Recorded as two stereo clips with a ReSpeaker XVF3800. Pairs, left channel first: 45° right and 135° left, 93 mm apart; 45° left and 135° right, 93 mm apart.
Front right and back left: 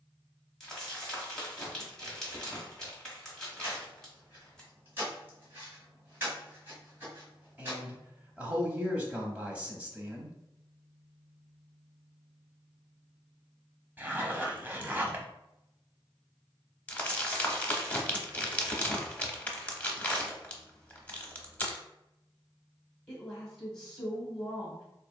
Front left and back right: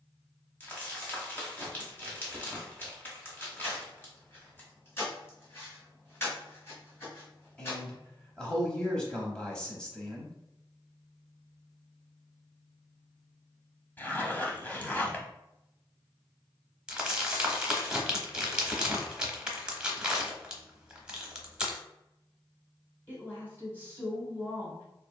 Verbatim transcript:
And a whole year has gone by since then. It lasted so long.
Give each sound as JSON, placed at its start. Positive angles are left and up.
{"t": 0.6, "sound": "crumpling", "azimuth_deg": 25, "distance_m": 1.4}
{"t": 3.6, "sound": "breathing", "azimuth_deg": 90, "distance_m": 1.8}
{"t": 7.6, "sound": "a man speaking", "azimuth_deg": 105, "distance_m": 1.0}
{"t": 14.0, "sound": "a zipper", "azimuth_deg": 95, "distance_m": 0.7}
{"t": 16.9, "sound": "crumpling", "azimuth_deg": -80, "distance_m": 0.7}
{"t": 23.1, "sound": "a woman speaking", "azimuth_deg": 15, "distance_m": 1.6}